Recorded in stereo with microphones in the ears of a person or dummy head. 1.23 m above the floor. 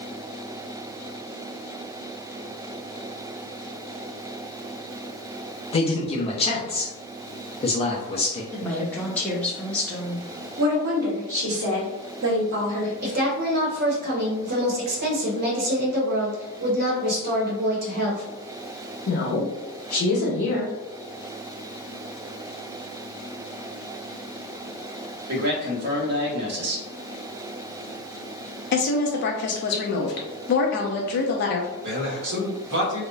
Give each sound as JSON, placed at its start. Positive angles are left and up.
{"t": 5.7, "sound": "a man speaking", "side_deg": 30, "distance_m": 0.6}
{"t": 8.5, "sound": "a woman speaking", "side_deg": 5, "distance_m": 0.5}
{"t": 10.6, "sound": "a woman speaking", "side_deg": -75, "distance_m": 1.2}
{"t": 13.0, "sound": "a woman speaking", "side_deg": -50, "distance_m": 0.8}
{"t": 19.1, "sound": "a woman speaking", "side_deg": 65, "distance_m": 0.9}
{"t": 25.3, "sound": "a man speaking", "side_deg": -60, "distance_m": 1.0}
{"t": 28.7, "sound": "a woman speaking", "side_deg": 55, "distance_m": 0.6}
{"t": 31.8, "sound": "a man speaking", "side_deg": -65, "distance_m": 1.1}